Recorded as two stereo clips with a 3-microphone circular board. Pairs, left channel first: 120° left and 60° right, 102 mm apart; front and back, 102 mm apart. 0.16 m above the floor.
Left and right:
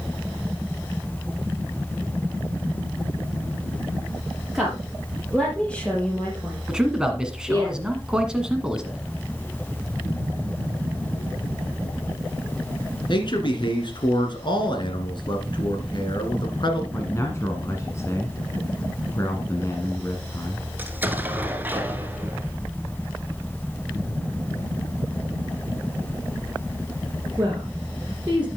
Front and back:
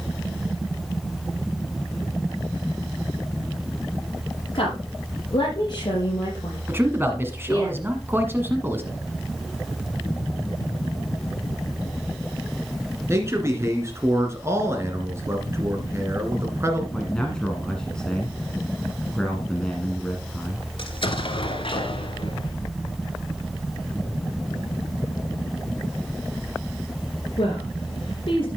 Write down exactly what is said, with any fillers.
Come, let me show you my plan. The truth about Mister Shaw yes. is not quite so simple, is it? Nature behaves towards all animals left to repair with a prevalent, quite natural, I should say, growled the man in red tie. Well, he's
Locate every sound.
4.5 s a woman speaking: 30° left, 4.5 m; by 7.7 s 60° left, 5 m
6.7 s a man speaking: 135° right, 1.5 m
13.1 s a man speaking: 125° left, 1.9 m
16.9 s a man speaking: 75° left, 1.4 m
20.8 s an explosion: 10° left, 0.8 m
27.4 s a woman speaking: 10° left, 2 m